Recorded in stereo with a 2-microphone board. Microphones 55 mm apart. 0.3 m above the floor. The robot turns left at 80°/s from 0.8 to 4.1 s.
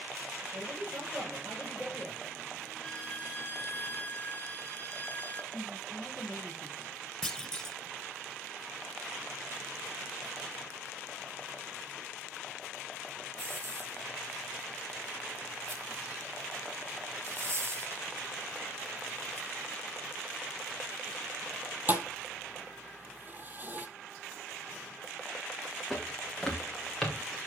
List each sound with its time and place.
0.5 s a man speaking: 105° right, 6 m; by 2.2 s 145° left, 6 m
2.8 s a violin: 155° left, 1.0 m; by 5.4 s 55° left, 1.0 m
5.5 s a woman speaking: 20° right (ahead or behind), 3 m
7.2 s a clunk: 15° left (ahead or behind), 0.8 m
13.4 s a hiss: 50° right (ahead or behind), 1.1 m
21.9 s a thud: 35° right (ahead or behind), 1.3 m
25.9 s footsteps: 5° left (ahead or behind), 4.5 m; by 27.2 s 10° left (ahead or behind), 6 m